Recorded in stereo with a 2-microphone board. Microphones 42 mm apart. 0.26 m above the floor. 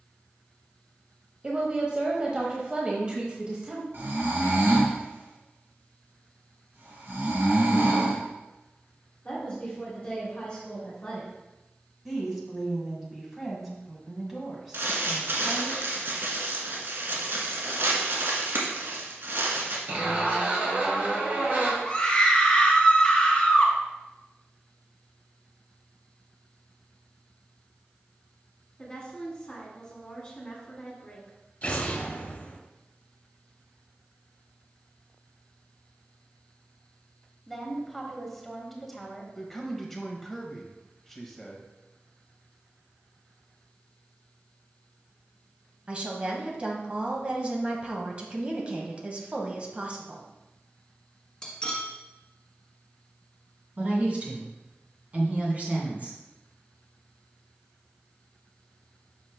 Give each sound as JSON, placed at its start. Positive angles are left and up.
{"t": 1.4, "sound": "a woman speaking", "side_deg": -25, "distance_m": 1.0}
{"t": 3.9, "sound": "snoring", "side_deg": -60, "distance_m": 2.5}
{"t": 9.2, "sound": "a woman speaking", "side_deg": 20, "distance_m": 2.5}
{"t": 12.1, "sound": "a woman speaking", "side_deg": -5, "distance_m": 1.8}
{"t": 14.7, "sound": "crumpling", "side_deg": -65, "distance_m": 1.4}
{"t": 19.9, "sound": "a zipper", "side_deg": -35, "distance_m": 2.5}
{"t": 21.9, "sound": "a scream", "side_deg": 25, "distance_m": 2.0}
{"t": 28.8, "sound": "a woman speaking", "side_deg": 20, "distance_m": 2.5}
{"t": 31.6, "sound": "an explosion", "side_deg": 35, "distance_m": 1.2}
{"t": 37.5, "sound": "a woman speaking", "side_deg": 5, "distance_m": 1.1}
{"t": 39.4, "sound": "a man speaking", "side_deg": 5, "distance_m": 1.1}
{"t": 45.9, "sound": "a woman speaking", "side_deg": -30, "distance_m": 1.2}
{"t": 51.4, "sound": "cutlery clinking", "side_deg": 15, "distance_m": 1.4}
{"t": 53.8, "sound": "a woman speaking", "side_deg": -40, "distance_m": 2.5}